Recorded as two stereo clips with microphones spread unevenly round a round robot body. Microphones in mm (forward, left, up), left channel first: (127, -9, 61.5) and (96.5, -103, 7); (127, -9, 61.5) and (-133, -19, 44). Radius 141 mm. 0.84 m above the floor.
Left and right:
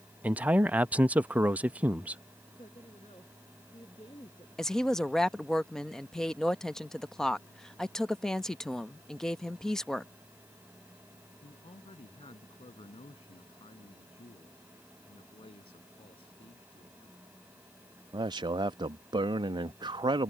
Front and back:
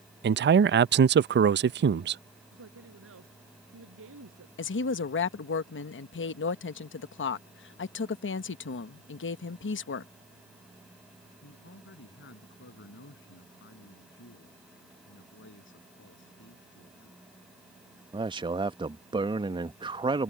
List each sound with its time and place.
0.2 s a man speaking: 145° right
2.5 s a woman speaking: 140° left
4.6 s a woman speaking: 35° right
11.4 s a man speaking: 50° left
18.1 s a man speaking: 110° right